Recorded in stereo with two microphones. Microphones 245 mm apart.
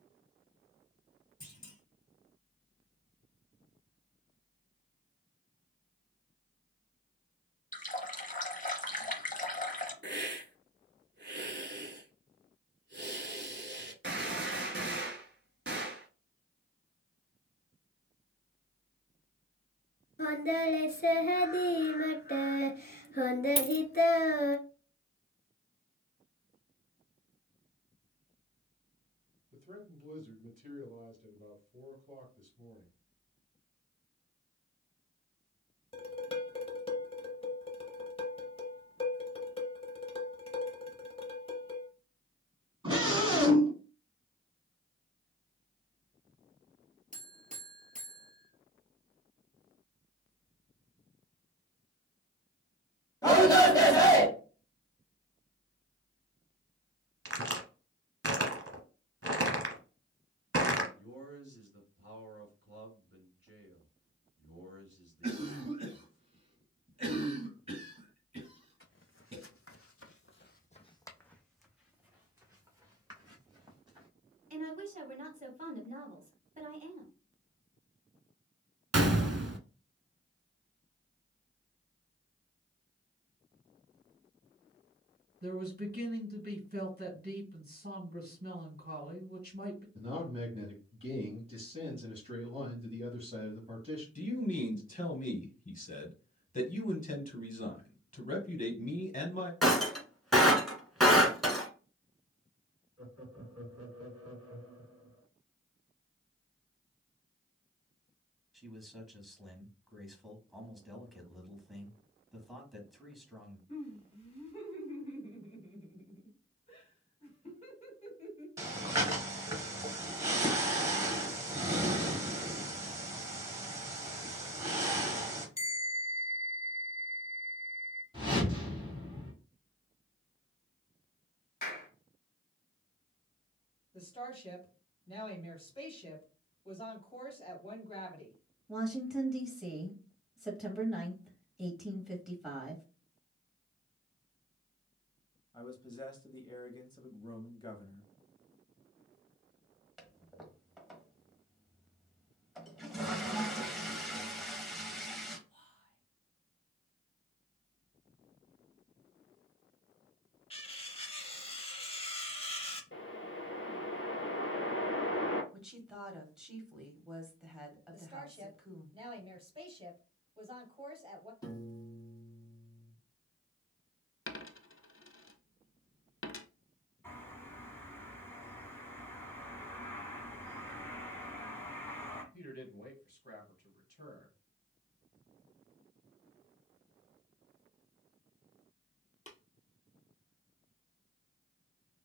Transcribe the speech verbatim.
හොඳ ලෙස හැදීමට හොඳ හිත The threatened blizzard materialized at about four o'clock this morning. Yours is the power of club and jail. Yours is the And I wish I were not so fond of novels, but I am. There was beginning to be felt that deep and sombrous melancholy which might be... The non-magnetic gang descends in a straight line to the other side of the partition. Do you mean to tell me, he said, that you intend to resign, to repudiate me and my... She was such a slim, graceful, almost delicate little thing. The thought that three strong... The Starship, now a mere spaceship, was on course at one gravity. Washington, D C, September ninth, eighteen fifty-five. I was possessed of the arrogance of a Roman governor. What she thought of chiefly was the head of the, the Starship, now a mere spaceship, was on course at what... Peter didn't wait for Scrapper to return.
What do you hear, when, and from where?
1.4 s a clunk: 35° left (ahead or behind), 1.8 m
7.7 s a running tap: 35° left (ahead or behind), 0.7 m
10.0 s a hiss: 45° right (ahead or behind), 0.6 m
14.0 s a gunshot: 50° right (ahead or behind), 0.8 m
20.2 s singing: 40° left (ahead or behind), 0.8 m
23.6 s a dropped coin: 25° left (ahead or behind), 0.6 m
29.5 s a man speaking: 30° right (ahead or behind), 1.8 m
35.9 s dishes clattering: 25° left (ahead or behind), 0.7 m
42.8 s a scream: 20° right (ahead or behind), 2.5 m
47.1 s a buzzer: 30° right (ahead or behind), 1.2 m
53.2 s a shout: 15° left (ahead or behind), 1.3 m
57.2 s a crack: 70° right (ahead or behind), 1.2 m
61.0 s a man speaking: 50° right (ahead or behind), 2.5 m
65.2 s a cough: 25° right (ahead or behind), 1.7 m
68.8 s footsteps: 55° left (ahead or behind), 1.0 m; by 74.1 s 20° right (ahead or behind), 2.5 m
74.5 s a woman speaking: 35° right (ahead or behind), 1.5 m
78.9 s a gunshot: 80° right, 0.6 m
85.4 s a man speaking: 40° right (ahead or behind), 2 m
90.0 s a man speaking: 25° right (ahead or behind), 1.3 m
94.2 s a man speaking: 35° left (ahead or behind), 1.3 m
99.6 s breaking glass: centre (ahead or behind), 1.4 m
103.0 s laughter: 20° right (ahead or behind), 2.5 m
108.5 s a man speaking: centre (ahead or behind), 1.3 m
113.7 s laughter: 25° left (ahead or behind), 2 m
118.6 s breathing: 15° right (ahead or behind), 1.4 m
125.6 s a bell: 15° right (ahead or behind), 0.7 m
128.1 s a whoosh: 20° right (ahead or behind), 1.8 m
131.6 s a clap: 40° left (ahead or behind), 1.4 m
133.9 s a woman speaking: 25° left (ahead or behind), 1.5 m
138.7 s a woman speaking: centre (ahead or behind), 1.3 m
145.5 s a man speaking: 20° left (ahead or behind), 0.9 m
150.0 s a toilet flushing: centre (ahead or behind), 1.1 m
155.5 s whispering: 25° left (ahead or behind), 1.8 m
160.5 s cutlery clinking: 25° left (ahead or behind), 0.6 m
162.9 s a whoosh: 60° left (ahead or behind), 0.9 m
165.5 s a woman speaking: centre (ahead or behind), 1.2 m
167.9 s a woman speaking: 20° right (ahead or behind), 1.1 m
171.4 s a piano: 15° left (ahead or behind), 1.7 m
174.3 s a dropped coin: 60° left (ahead or behind), 0.5 m
177.0 s a bird: 10° left (ahead or behind), 1.2 m
182.3 s a man speaking: 40° left (ahead or behind), 1.6 m
189.3 s tapping: 30° left (ahead or behind), 1.1 m